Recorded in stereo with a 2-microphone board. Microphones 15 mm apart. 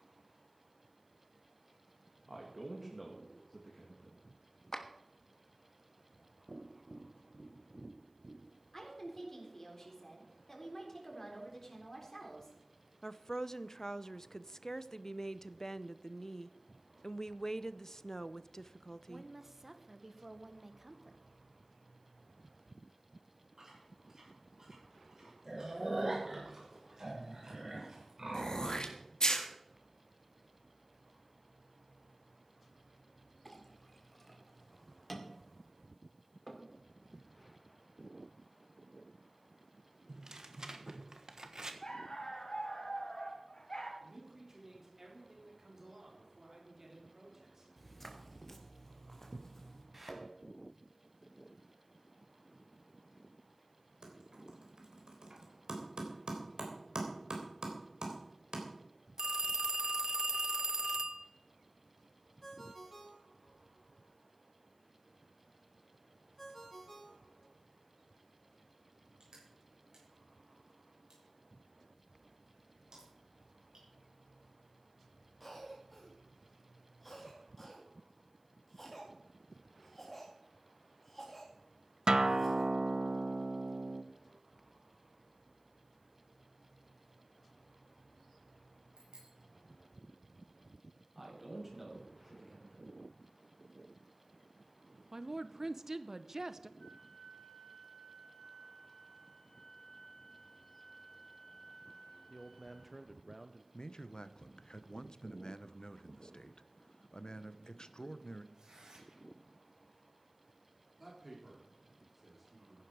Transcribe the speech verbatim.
I don't know, said the Kinglet. I have been thinking, Theo, she said, that we might take a run over the channel ourselves. Our frozen trousers could scarcely be made to bend at the knee, and we waded the snow with difficulty. One must suffer before one may comfort. I don't know, said the Kinglet. My Lord Prince did but jest. The old man turned it round and... Major Lackland had once been a man of note in the state, a man of extraordinary... That paper, says he,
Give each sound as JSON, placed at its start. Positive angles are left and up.
{"t": 2.3, "sound": "a man speaking", "side_deg": -5, "distance_m": 2.0}
{"t": 4.7, "sound": "a clap", "side_deg": 50, "distance_m": 1.3}
{"t": 6.5, "sound": "tapping", "side_deg": -55, "distance_m": 2.5}
{"t": 8.7, "sound": "a woman speaking", "side_deg": 35, "distance_m": 4.0}
{"t": 13.0, "sound": "a woman speaking", "side_deg": 30, "distance_m": 0.6}
{"t": 19.1, "sound": "a woman speaking", "side_deg": -15, "distance_m": 1.2}
{"t": 23.6, "sound": "chewing", "side_deg": -50, "distance_m": 6.5}
{"t": 28.3, "sound": "throat clearing", "side_deg": 65, "distance_m": 1.7}
{"t": 33.5, "sound": "a clink", "side_deg": 20, "distance_m": 1.9}
{"t": 40.1, "sound": "tearing paper", "side_deg": -50, "distance_m": 1.4}
{"t": 41.8, "sound": "a dog barking", "side_deg": 75, "distance_m": 4.0}
{"t": 44.0, "sound": "a man speaking", "side_deg": -40, "distance_m": 4.0}
{"t": 47.8, "sound": "footsteps", "side_deg": 10, "distance_m": 1.5}
{"t": 49.9, "sound": "a thud", "side_deg": -10, "distance_m": 3.5}
{"t": 54.0, "sound": "typing on a keyboard", "side_deg": -80, "distance_m": 3.5}
{"t": 59.2, "sound": "a phone ringing", "side_deg": -40, "distance_m": 0.9}
{"t": 62.4, "sound": "a ringtone", "side_deg": 30, "distance_m": 2.5}
{"t": 69.2, "sound": "crushing", "side_deg": -65, "distance_m": 7.0}
{"t": 75.4, "sound": "a cough", "side_deg": 0, "distance_m": 2.5}
{"t": 82.1, "sound": "a guitar", "side_deg": -80, "distance_m": 0.9}
{"t": 89.0, "sound": "a bicycle bell", "side_deg": -60, "distance_m": 4.0}
{"t": 91.2, "sound": "a man speaking", "side_deg": -25, "distance_m": 7.0}
{"t": 95.1, "sound": "a woman speaking", "side_deg": -40, "distance_m": 0.6}
{"t": 96.8, "sound": "a flute", "side_deg": 65, "distance_m": 5.5}
{"t": 102.3, "sound": "a man speaking", "side_deg": 0, "distance_m": 0.7}
{"t": 103.7, "sound": "a man speaking", "side_deg": 75, "distance_m": 0.8}
{"t": 108.5, "sound": "tearing paper", "side_deg": -65, "distance_m": 4.5}
{"t": 111.0, "sound": "a man speaking", "side_deg": 0, "distance_m": 3.5}